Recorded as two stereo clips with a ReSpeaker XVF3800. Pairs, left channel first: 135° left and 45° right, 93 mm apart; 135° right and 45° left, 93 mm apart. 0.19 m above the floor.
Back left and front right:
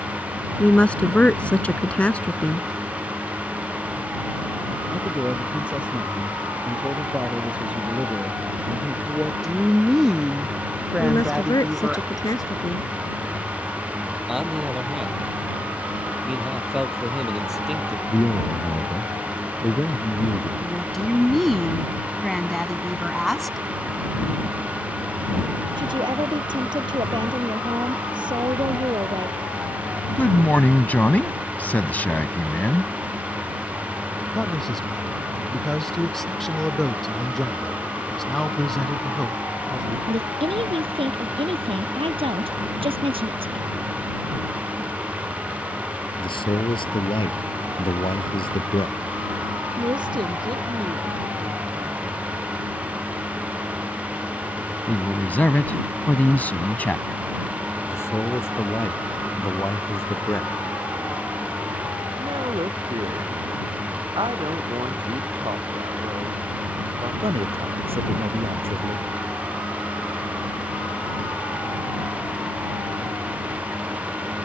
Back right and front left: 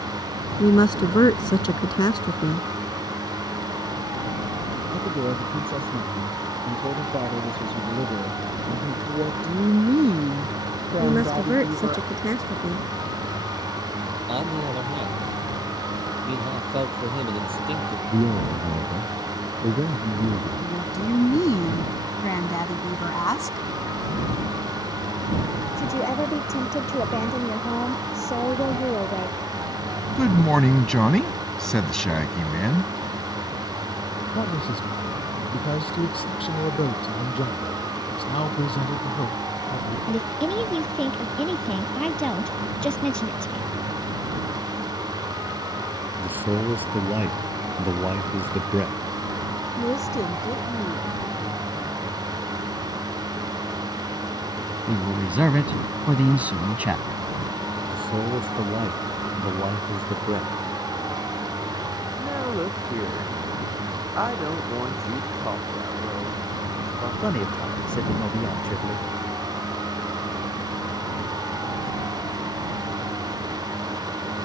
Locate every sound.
0.6 s a woman speaking: 150° right
4.9 s a man speaking: 35° left
9.1 s a woman speaking: 40° left
11.0 s a woman speaking: 95° left
14.3 s a man speaking: 40° left
18.1 s a man speaking: 70° left
20.6 s a woman speaking: 135° right
25.8 s a woman speaking: 75° right
30.1 s a man speaking: 155° left
34.4 s a man speaking: 140° right
40.1 s a woman speaking: 55° right
46.2 s a man speaking: 115° left
49.8 s a woman speaking: 80° right
54.9 s a man speaking: 90° left
57.9 s a man speaking: 70° left
62.2 s a woman speaking: 15° right
67.2 s a man speaking: 55° right